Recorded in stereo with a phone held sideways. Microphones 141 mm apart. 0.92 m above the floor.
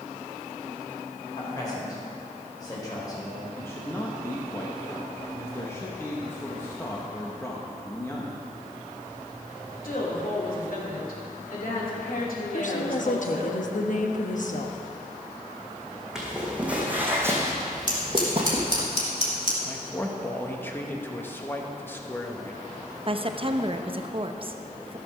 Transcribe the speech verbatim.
At present, said Charles, it should not be quite flat. There should be a sort of stalk or drop from the other. Still, the ball was effeminate. The dance prepared to the air. As I take it, is the name for his self. My fourth ball, he treated to a swipe of the square leg. By September, it was a corpse.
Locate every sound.
1.4 s a man speaking: 25° left (ahead or behind), 4.5 m
3.6 s a man speaking: 15° left (ahead or behind), 1.1 m
9.8 s a woman speaking: 75° left (ahead or behind), 2.5 m
12.5 s a woman speaking: 60° left (ahead or behind), 1.1 m
16.1 s footsteps: 5° right (ahead or behind), 3 m; by 18.9 s 45° right (ahead or behind), 1.7 m
17.9 s scissors: 35° left (ahead or behind), 2.5 m
19.6 s a man speaking: 15° left (ahead or behind), 1.1 m
23.1 s a woman speaking: 40° right (ahead or behind), 0.6 m